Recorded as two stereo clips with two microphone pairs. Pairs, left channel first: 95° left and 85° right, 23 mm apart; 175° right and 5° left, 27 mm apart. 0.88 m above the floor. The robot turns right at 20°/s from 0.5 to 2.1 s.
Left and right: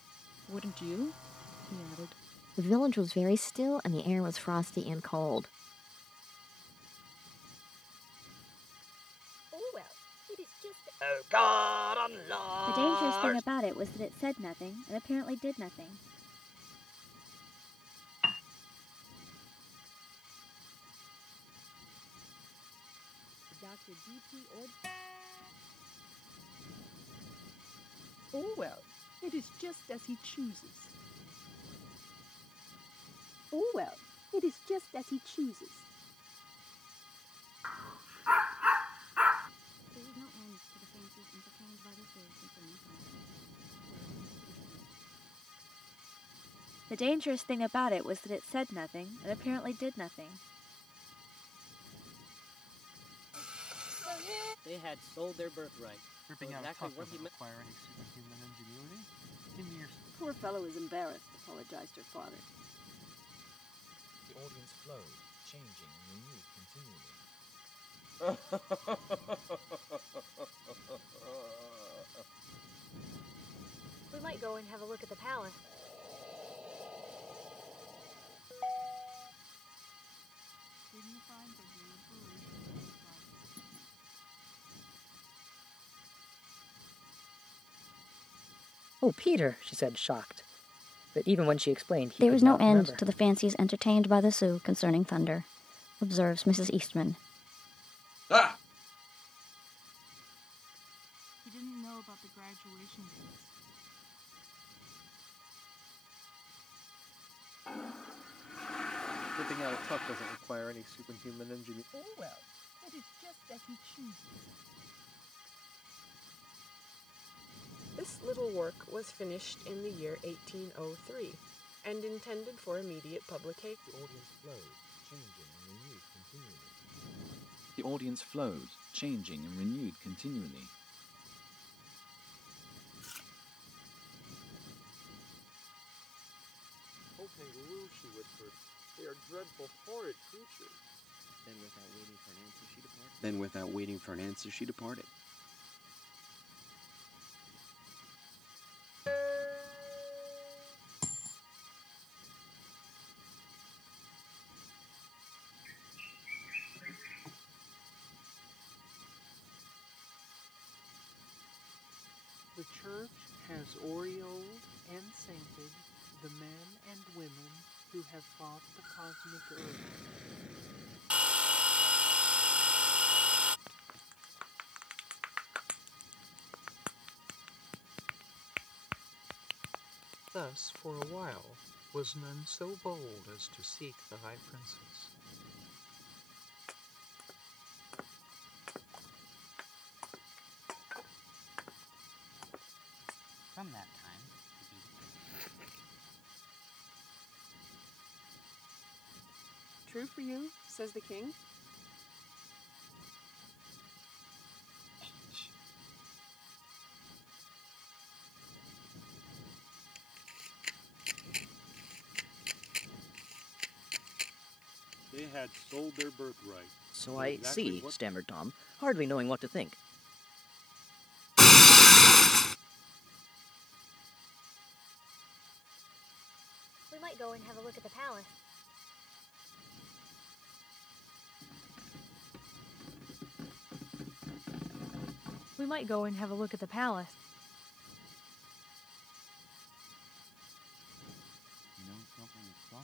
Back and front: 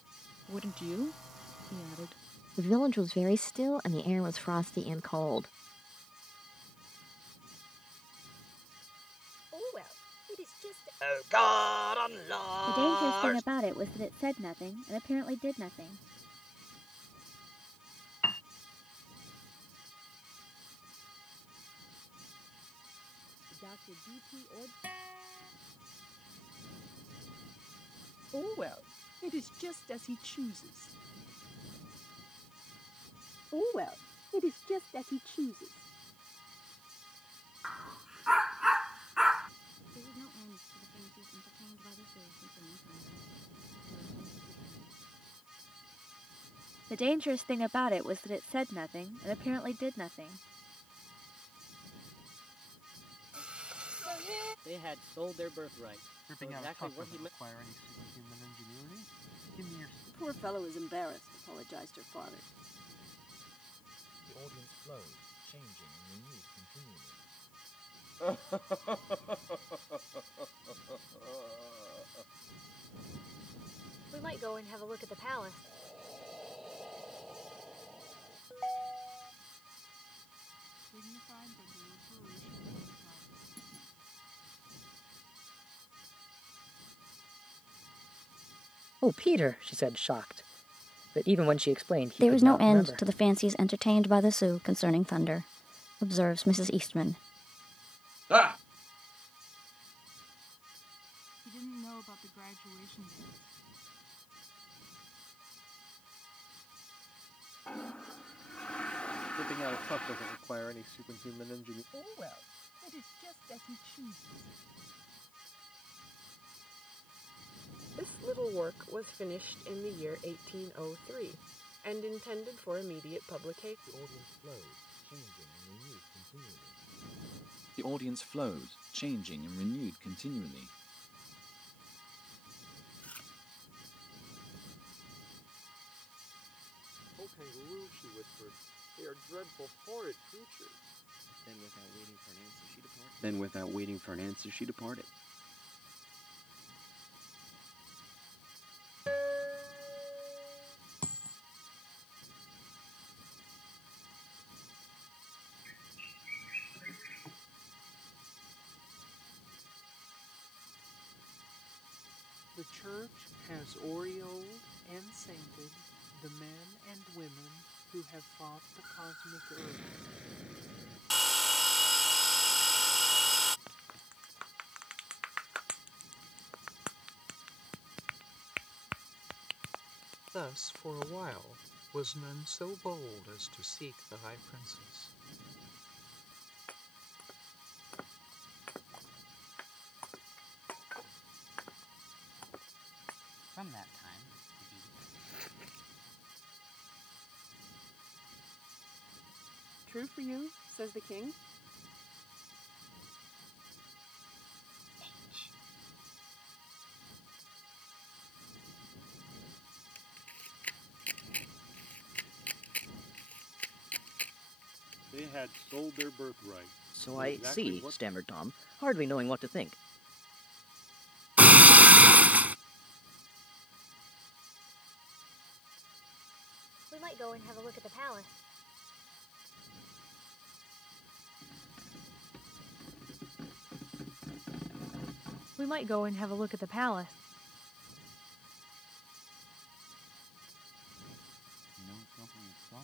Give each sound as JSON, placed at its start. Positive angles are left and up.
{"t": 0.5, "sound": "a woman speaking", "azimuth_deg": 50}
{"t": 2.6, "sound": "a woman speaking", "azimuth_deg": 145}
{"t": 9.5, "sound": "a woman speaking", "azimuth_deg": -75}
{"t": 11.0, "sound": "singing", "azimuth_deg": -80}
{"t": 12.7, "sound": "a woman speaking", "azimuth_deg": 20}
{"t": 18.2, "sound": "a piano", "azimuth_deg": -150}
{"t": 23.5, "sound": "a woman speaking", "azimuth_deg": -145}
{"t": 24.8, "sound": "a guitar", "azimuth_deg": 15}
{"t": 28.3, "sound": "a woman speaking", "azimuth_deg": 115}
{"t": 33.5, "sound": "a woman speaking", "azimuth_deg": -165}
{"t": 37.6, "sound": "a dog barking", "azimuth_deg": -65}
{"t": 39.9, "sound": "a woman speaking", "azimuth_deg": -125}
{"t": 46.9, "sound": "a woman speaking", "azimuth_deg": -30}
{"t": 53.3, "sound": "singing", "azimuth_deg": -40}
{"t": 54.6, "sound": "a man speaking", "azimuth_deg": 20}
{"t": 56.3, "sound": "a man speaking", "azimuth_deg": -145}
{"t": 60.1, "sound": "a woman speaking", "azimuth_deg": -105}
{"t": 64.3, "sound": "a man speaking", "azimuth_deg": -165}
{"t": 68.2, "sound": "laughter", "azimuth_deg": 160}
{"t": 74.1, "sound": "a woman speaking", "azimuth_deg": -85}
{"t": 75.6, "sound": "breathing", "azimuth_deg": -70}
{"t": 78.5, "sound": "a ringtone", "azimuth_deg": -80}
{"t": 80.9, "sound": "a woman speaking", "azimuth_deg": -105}
{"t": 83.6, "sound": "a clunk", "azimuth_deg": -75}
{"t": 89.0, "sound": "a man speaking", "azimuth_deg": -35}
{"t": 92.2, "sound": "a woman speaking", "azimuth_deg": 120}
{"t": 98.3, "sound": "a shout", "azimuth_deg": 40}
{"t": 101.5, "sound": "a woman speaking", "azimuth_deg": -135}
{"t": 107.7, "sound": "a toilet flushing", "azimuth_deg": 145}
{"t": 109.4, "sound": "a man speaking", "azimuth_deg": 175}
{"t": 111.9, "sound": "a woman speaking", "azimuth_deg": -120}
{"t": 118.0, "sound": "a woman speaking", "azimuth_deg": 20}
{"t": 123.9, "sound": "a man speaking", "azimuth_deg": -10}
{"t": 127.8, "sound": "a man speaking", "azimuth_deg": -105}
{"t": 133.0, "sound": "chewing", "azimuth_deg": -175}
{"t": 137.2, "sound": "a man speaking", "azimuth_deg": 45}
{"t": 141.4, "sound": "a man speaking", "azimuth_deg": -80}
{"t": 143.2, "sound": "a man speaking", "azimuth_deg": -10}
{"t": 149.1, "sound": "a guitar", "azimuth_deg": -35}
{"t": 151.0, "sound": "a dropped coin", "azimuth_deg": 175}
{"t": 155.7, "sound": "a bird", "azimuth_deg": -135}
{"t": 162.6, "sound": "a woman speaking", "azimuth_deg": -80}
{"t": 168.8, "sound": "an explosion", "azimuth_deg": -45}
{"t": 171.1, "sound": "a bell", "azimuth_deg": -85}
{"t": 173.7, "sound": "a crack", "azimuth_deg": -50}
{"t": 180.3, "sound": "a woman speaking", "azimuth_deg": -55}
{"t": 186.7, "sound": "chopping", "azimuth_deg": -150}
{"t": 193.6, "sound": "a man speaking", "azimuth_deg": -75}
{"t": 195.0, "sound": "a zipper", "azimuth_deg": -50}
{"t": 199.9, "sound": "a woman speaking", "azimuth_deg": 20}
{"t": 205.0, "sound": "whispering", "azimuth_deg": -40}
{"t": 209.9, "sound": "a camera shutter", "azimuth_deg": -140}
{"t": 215.1, "sound": "a man speaking", "azimuth_deg": 35}
{"t": 216.9, "sound": "a man speaking", "azimuth_deg": 150}
{"t": 221.4, "sound": "breaking glass", "azimuth_deg": 20}
{"t": 226.9, "sound": "a woman speaking", "azimuth_deg": -10}
{"t": 231.4, "sound": "cutlery clinking", "azimuth_deg": -120}
{"t": 235.6, "sound": "a woman speaking", "azimuth_deg": 45}
{"t": 241.8, "sound": "a man speaking", "azimuth_deg": -80}